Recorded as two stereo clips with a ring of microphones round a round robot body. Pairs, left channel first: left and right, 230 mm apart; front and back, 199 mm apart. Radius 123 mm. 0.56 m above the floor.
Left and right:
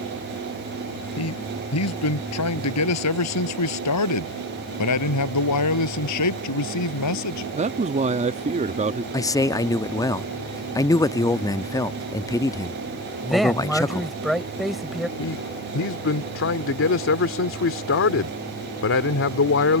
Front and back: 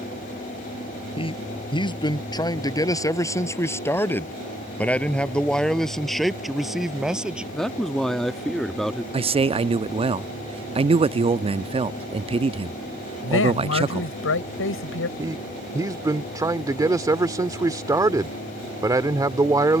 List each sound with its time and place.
1.2 s a man speaking: 65° left; by 7.4 s 95° left
7.5 s a man speaking: 85° right
9.1 s a man speaking: 150° left
13.2 s a man speaking: straight ahead
15.2 s a man speaking: 110° left